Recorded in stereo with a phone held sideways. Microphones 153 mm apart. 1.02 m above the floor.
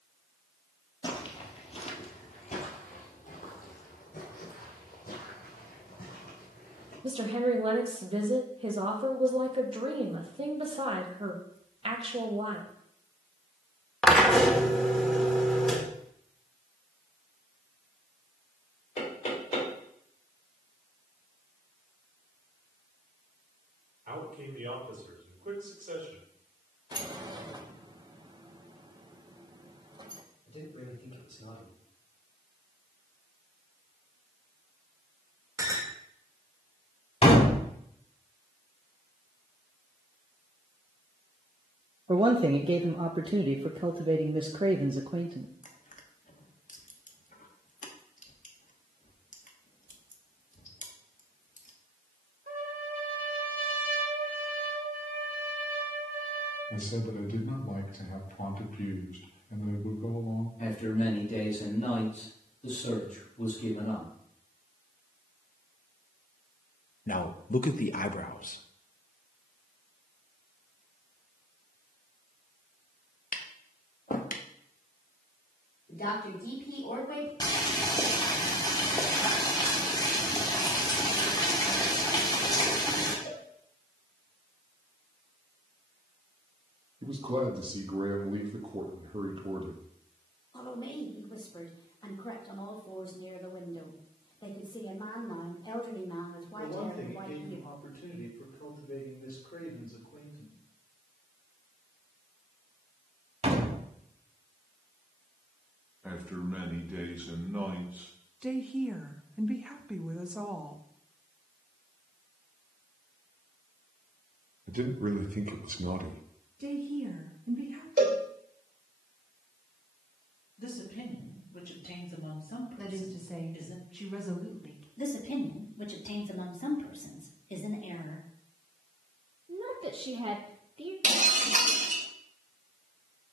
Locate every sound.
1.0 s footsteps: 30° left (ahead or behind), 1.5 m; by 6.9 s 75° left (ahead or behind), 4 m
7.0 s a woman speaking: 40° right (ahead or behind), 1.5 m
14.0 s a drill: centre (ahead or behind), 1.5 m
19.0 s knocking: 50° left (ahead or behind), 4 m
24.1 s a man speaking: 60° right (ahead or behind), 2.5 m
26.9 s a sliding door: 30° right (ahead or behind), 0.8 m
30.5 s a man speaking: 45° left (ahead or behind), 4 m
35.6 s a clink: 20° right (ahead or behind), 1.6 m
37.2 s a door slam: 40° left (ahead or behind), 1.5 m
42.1 s a man speaking: 35° right (ahead or behind), 0.6 m
45.6 s crushing: 55° left (ahead or behind), 1.1 m
52.5 s a trumpet: 60° right (ahead or behind), 2.0 m
56.7 s a man speaking: 60° left (ahead or behind), 2.0 m
60.6 s a man speaking: 55° left (ahead or behind), 2.5 m
67.1 s a man speaking: 65° left (ahead or behind), 0.6 m
73.3 s tapping: 65° left (ahead or behind), 0.8 m
75.9 s a woman speaking: 80° left, 4 m
77.4 s boiling: 25° left (ahead or behind), 1.6 m
83.2 s a cowbell: 70° left (ahead or behind), 3 m
87.0 s a man speaking: 35° right (ahead or behind), 1.1 m
90.5 s a woman speaking: 30° left (ahead or behind), 1.8 m
96.6 s a man speaking: 80° left, 3 m
103.4 s a door slam: 40° right (ahead or behind), 1.1 m
106.0 s a man speaking: 10° right (ahead or behind), 1.5 m
108.4 s a woman speaking: 5° right (ahead or behind), 0.9 m
114.7 s a man speaking: 60° right (ahead or behind), 0.8 m
116.6 s a woman speaking: 70° right (ahead or behind), 1.5 m
118.0 s a cowbell: 65° right (ahead or behind), 2.5 m
120.6 s a woman speaking: 75° left (ahead or behind), 2.5 m
122.8 s a woman speaking: centre (ahead or behind), 1.4 m
125.0 s a woman speaking: 55° left (ahead or behind), 1.5 m
129.5 s a woman speaking: 35° right (ahead or behind), 0.9 m
131.0 s breaking glass: 55° right (ahead or behind), 1.2 m